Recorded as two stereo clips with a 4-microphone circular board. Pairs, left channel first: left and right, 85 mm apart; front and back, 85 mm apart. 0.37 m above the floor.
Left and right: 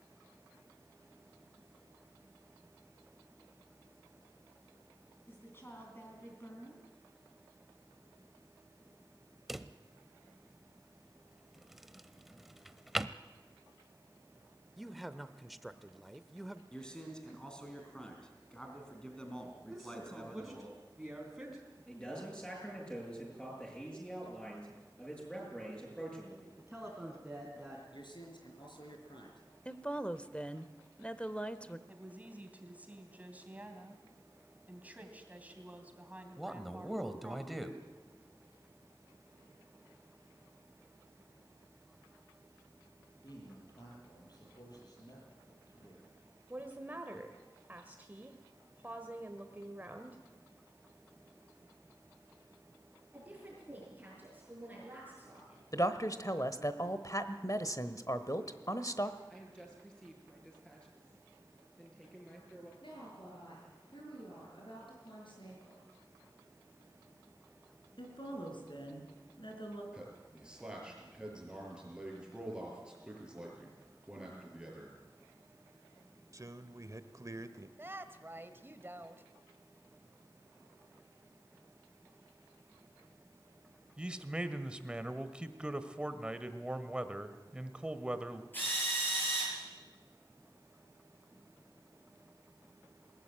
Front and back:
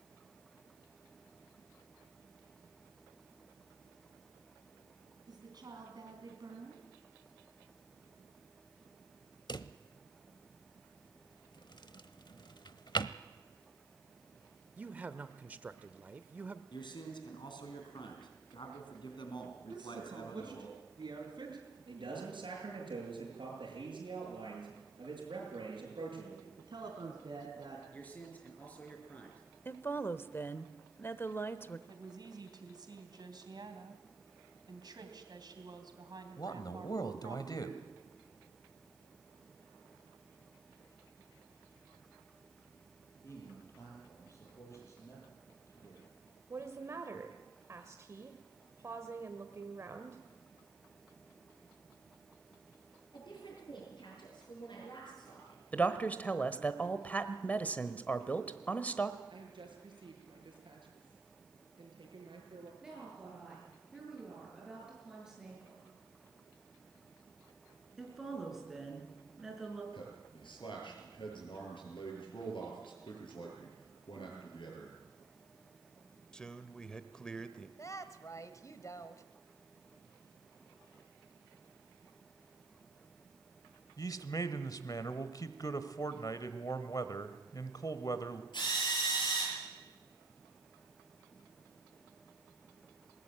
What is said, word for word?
Is the child badly burned? You have not constructed life. You have your sins and also your crimes. God will forgive them all. Replied the elephant. A dozen saccharine toads had caught the hazy outlines of its rep rays approaching it. The telephone said that your sins and also your crimes. It follows then that the lights were. It was easy to deceive Josiana, entrenched as she was behind the. What in the world do I do? What is the matter? Asked he, pausing and looking round. A different thing, Countess, from when I last saw. The doctors tell us that all patent medicines are built on a stock. I have just received my dispatches and taken my farewell. Now, Fly, here we are, about to climb Snake. It follows then that the look. He slashed heads and arms and legs, rolled off as quick as lightning, one after the other. Soon we had cleared the... That's right, you don't. Yeast made in this manner will keep good a fortnight in warm weather. In cold weather...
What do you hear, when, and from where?
5.3 s a woman speaking: 150° left, 3 m
9.5 s a drawer: 5° right, 0.7 m
14.8 s a man speaking: 175° right, 0.8 m
16.7 s a man speaking: 10° left, 3.5 m
19.7 s a woman speaking: 175° right, 4 m
21.9 s a man speaking: 170° left, 7.5 m
26.6 s a man speaking: 175° right, 3 m
27.9 s a man speaking: 70° left, 4.5 m
29.6 s a woman speaking: 25° left, 0.9 m
31.9 s a woman speaking: 160° right, 3 m
36.4 s a man speaking: straight ahead, 1.8 m
43.2 s a man speaking: 55° left, 7.5 m
46.5 s a woman speaking: 145° right, 1.4 m
53.1 s a woman speaking: 20° right, 7 m
55.7 s a woman speaking: 65° left, 1.1 m
59.3 s a woman speaking: 170° left, 6.5 m
62.8 s a woman speaking: 95° left, 7.5 m
68.0 s a woman speaking: 95° left, 5.5 m
69.9 s a man speaking: 10° right, 7 m
76.3 s a man speaking: 75° right, 1.2 m
77.8 s a woman speaking: 35° right, 1.5 m
84.0 s a man speaking: 15° right, 1.3 m
88.5 s a drill: 25° left, 8 m